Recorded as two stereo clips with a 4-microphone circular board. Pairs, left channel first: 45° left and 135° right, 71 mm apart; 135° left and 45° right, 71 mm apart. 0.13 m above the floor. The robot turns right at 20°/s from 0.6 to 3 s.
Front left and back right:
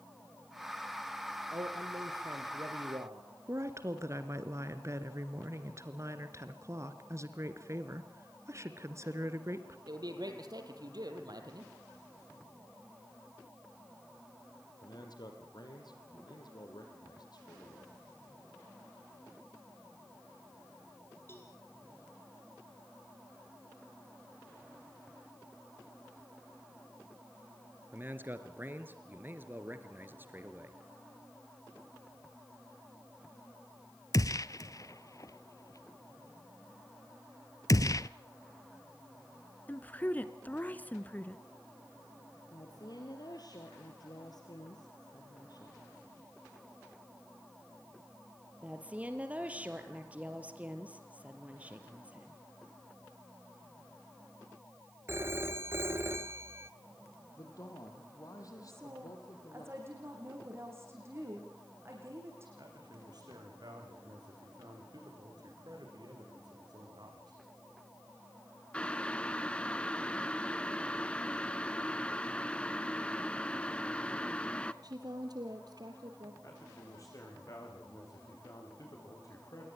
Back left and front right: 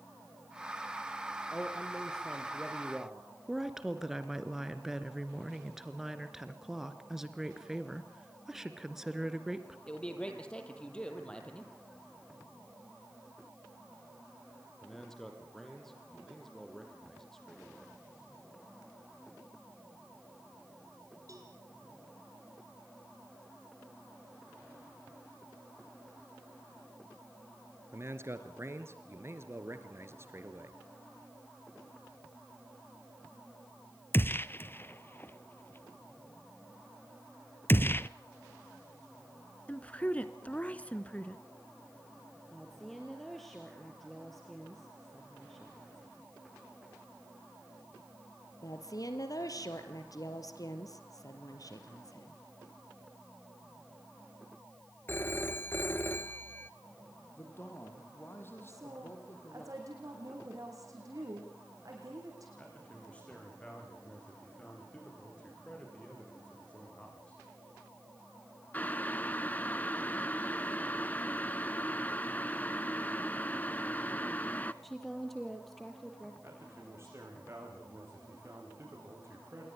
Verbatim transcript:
Oh, unknown friend, whoever you are. Were I told that I might lie in bed every morning until nine or ten o'clock as a great favor, I should consider it a great... It would be a great mistake if you do, in my opinion. The man's got the brains, and he may as well recognize it straight away. The man's got the brains, you may as well recognize it straight away. Imprudent, thrice imprudent. That's the end of those short-necked Yellowstones, said one shaking his head. That's the end of those short-necked Yellowskins, said one shaking his head. The dawn rises so, as I did not know what else to do, I gave it to you. After finished staring about it, as if you found it difficult to credit the evidence of the house. She fell into a Stratford river. After she was staring about it, as if he found it difficult to credit.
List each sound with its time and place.
1.5 s a man speaking: 160° right, 3.5 m; by 3.3 s 130° right, 3.5 m
3.5 s a woman speaking: 125° right, 2.0 m
9.9 s a man speaking: 150° right, 4 m
14.8 s a man speaking: 50° left, 4 m
21.3 s a cowbell: 10° right, 4.5 m
27.9 s a man speaking: 85° right, 2.5 m
34.1 s a gunshot: 80° left, 0.6 m
39.7 s a woman speaking: 85° left, 1.4 m
42.5 s a woman speaking: 50° left, 3 m
48.6 s a woman speaking: 160° left, 3 m
55.1 s a phone ringing: 175° right, 1.1 m
57.3 s a man speaking: 80° left, 5 m
58.7 s a woman speaking: 80° right, 8.5 m
62.6 s a man speaking: 150° right, 7.5 m
68.7 s boiling: 100° left, 0.8 m
74.8 s a woman speaking: 135° right, 2.5 m
76.4 s a man speaking: 5° left, 8.5 m